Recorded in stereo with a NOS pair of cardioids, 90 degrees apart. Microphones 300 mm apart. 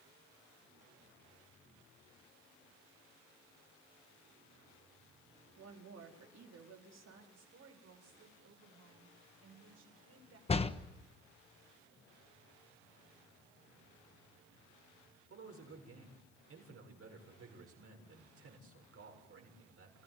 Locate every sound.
5.6 s a woman speaking: 60° right, 4.5 m
7.3 s a woman speaking: 50° right, 5.5 m
10.5 s a door slam: 20° left, 1.3 m
15.3 s a man speaking: 50° right, 7 m